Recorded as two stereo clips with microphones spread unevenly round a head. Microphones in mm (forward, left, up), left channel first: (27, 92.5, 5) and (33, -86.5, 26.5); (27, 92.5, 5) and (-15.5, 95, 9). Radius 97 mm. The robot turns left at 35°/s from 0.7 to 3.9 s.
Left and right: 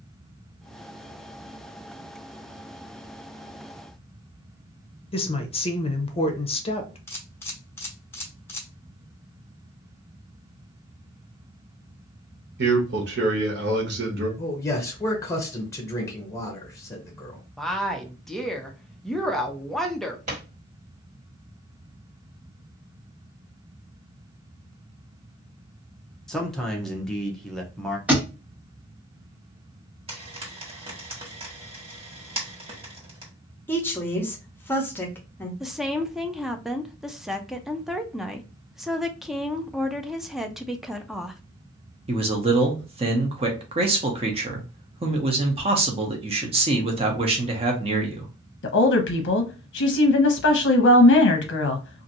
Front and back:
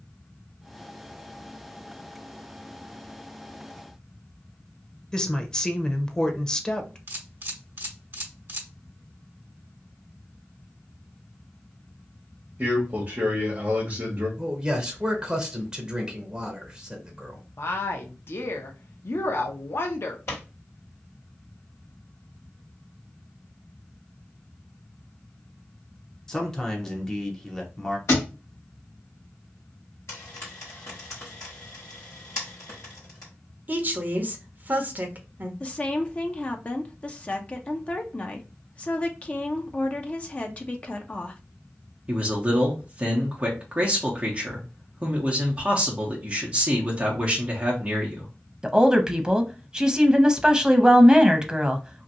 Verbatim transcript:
This might seem an important step. Here, Pulcheria Alexandra. Oh, yes, we're accustomed to drinking water, said the girl. My dear, you're a wonder. Sometimes, indeed, he left marks. Each leaves, Fustic, and the same thing happened the second and third night. So the king ordered his head to be cut off. He was a little, thin, quick, graceful creature, whom it was impossible that you should see without wishing to have near you. To older people, she seemed an especially well-mannered girl,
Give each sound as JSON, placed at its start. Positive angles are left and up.
{"t": 5.1, "sound": "a woman speaking", "azimuth_deg": 60, "distance_m": 0.8}
{"t": 7.1, "sound": "a camera shutter", "azimuth_deg": 175, "distance_m": 0.7}
{"t": 12.6, "sound": "a man speaking", "azimuth_deg": -115, "distance_m": 1.2}
{"t": 14.4, "sound": "a man speaking", "azimuth_deg": 115, "distance_m": 0.8}
{"t": 17.6, "sound": "a woman speaking", "azimuth_deg": 5, "distance_m": 0.6}
{"t": 20.3, "sound": "a pop", "azimuth_deg": -40, "distance_m": 1.8}
{"t": 26.3, "sound": "a man speaking", "azimuth_deg": 25, "distance_m": 0.8}
{"t": 28.1, "sound": "a thud", "azimuth_deg": -5, "distance_m": 0.9}
{"t": 30.1, "sound": "frying", "azimuth_deg": -30, "distance_m": 1.6}
{"t": 33.7, "sound": "a woman speaking", "azimuth_deg": 155, "distance_m": 0.7}
{"t": 35.6, "sound": "a woman speaking", "azimuth_deg": 10, "distance_m": 0.5}
{"t": 42.1, "sound": "a man speaking", "azimuth_deg": -130, "distance_m": 0.8}
{"t": 48.6, "sound": "a woman speaking", "azimuth_deg": 100, "distance_m": 0.7}